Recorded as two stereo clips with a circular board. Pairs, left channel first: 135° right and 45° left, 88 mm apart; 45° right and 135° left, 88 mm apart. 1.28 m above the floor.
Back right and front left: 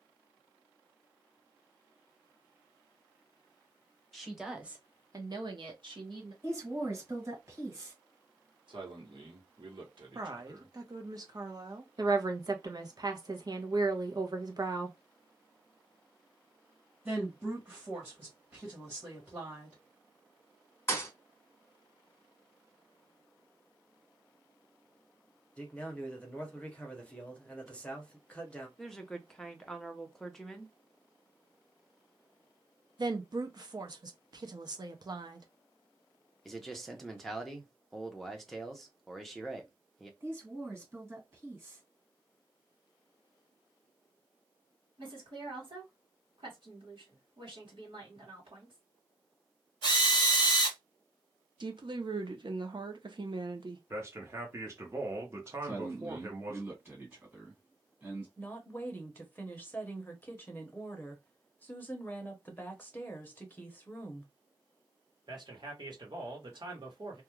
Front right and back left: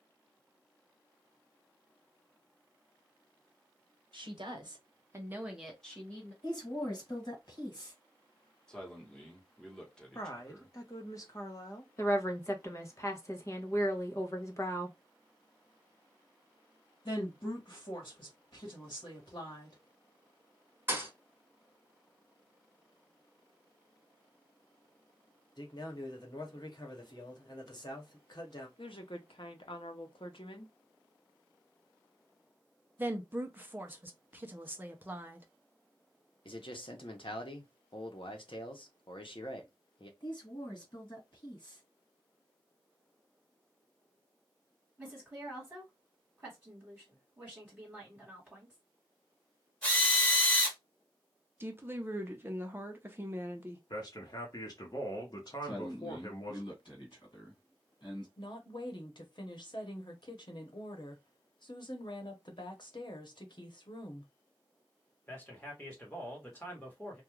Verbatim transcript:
She does, and knowing it, she needn't. These wars build up peace. Silently, we looked at Pride, each other. Echoed Miss Carlyle. The Reverend Septimus passed his hand wearily over his brow. Then brute force was pitilessly applied. Dick now knew that the North would recover the field, and that the South cut down. There's a good, kind, honorable clergyman. Then brute force was pitilessly applied. Is it just sentimentality, old wives' tales, or is she right? Yep. These wars build up peace. Missus Clear also? Questioned Lucian, wishing to be enlightened on all points. Deeply rooted in the heart of humanity. Best and happiest of all, the time Silently, before him was... we looked at each other, and... Not waiting to finish setting her kitchen in order, Susan ran up the back stairs to Keith's room. Best and happiest of all, the time before him.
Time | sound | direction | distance
4.1 | a woman speaking | 140° left | 1.1 m
6.4 | a woman speaking | 10° right | 1.5 m
8.7 | a man speaking | 35° left | 1.1 m
10.2 | a woman speaking | 5° left | 0.9 m
12.0 | a woman speaking | 10° left | 0.7 m
17.1 | a woman speaking | 25° right | 1.2 m
20.9 | a thud | straight behind | 0.7 m
25.6 | a man speaking | 60° right | 0.9 m
28.8 | a woman speaking | 50° right | 0.6 m
33.0 | a woman speaking | 70° left | 0.5 m
36.5 | a man speaking | 45° right | 0.7 m
40.2 | a woman speaking | 15° right | 1.6 m
45.0 | a woman speaking | 60° left | 1.3 m
49.8 | a drill | 115° right | 0.7 m
51.6 | a woman speaking | 70° left | 0.6 m
53.9 | a man speaking | 10° right | 0.9 m
55.6 | a man speaking | 15° right | 1.6 m
58.4 | a woman speaking | 65° right | 0.9 m
65.3 | a man speaking | 25° left | 1.2 m